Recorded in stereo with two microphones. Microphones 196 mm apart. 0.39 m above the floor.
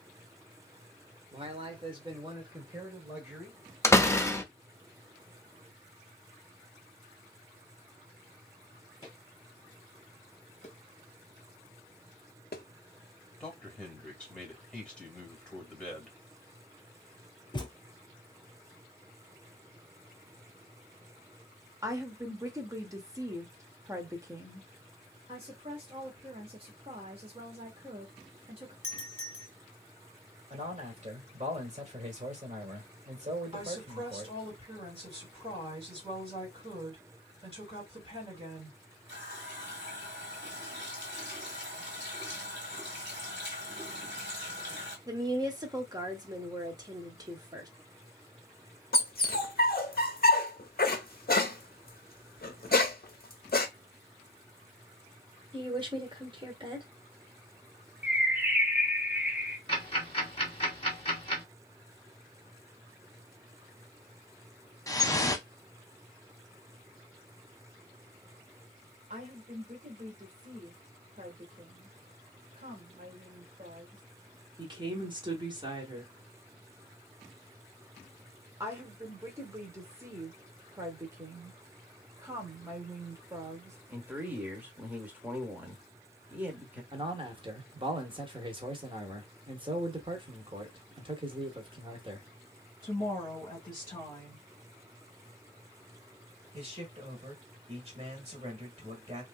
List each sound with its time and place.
1.3 s a man speaking: 30° right (ahead or behind), 1.0 m; by 3.6 s 10° right (ahead or behind), 1.7 m
3.8 s a door slam: 15° left (ahead or behind), 0.5 m
9.0 s footsteps: 25° left (ahead or behind), 1.8 m; by 12.7 s 50° left (ahead or behind), 0.6 m
13.4 s a man speaking: 5° left (ahead or behind), 2 m
17.5 s a thud: 25° left (ahead or behind), 0.6 m
21.8 s a woman speaking: 15° right (ahead or behind), 0.8 m
25.3 s a woman speaking: 30° right (ahead or behind), 1.1 m
28.8 s a doorbell: 40° right (ahead or behind), 1.8 m
30.5 s a man speaking: 35° right (ahead or behind), 1.7 m
33.5 s a woman speaking: 30° right (ahead or behind), 2.5 m
39.1 s a running tap: 60° right (ahead or behind), 1.5 m
45.1 s a woman speaking: 20° right (ahead or behind), 0.8 m
48.9 s a dog barking: 50° left (ahead or behind), 0.6 m
55.5 s a woman speaking: 25° right (ahead or behind), 1.0 m
58.0 s a bird: 5° right (ahead or behind), 0.9 m
59.7 s ticking: 30° left (ahead or behind), 1.2 m
64.9 s dripping: 20° left (ahead or behind), 0.5 m
69.1 s a woman speaking: 40° right (ahead or behind), 1.2 m
74.6 s a woman speaking: 25° right (ahead or behind), 1.2 m
78.6 s a woman speaking: 15° right (ahead or behind), 1.1 m
83.9 s a man speaking: 10° right (ahead or behind), 0.9 m
86.9 s a man speaking: 25° right (ahead or behind), 0.9 m
92.8 s a woman speaking: 20° left (ahead or behind), 1.5 m
96.5 s a man speaking: 35° right (ahead or behind), 1.2 m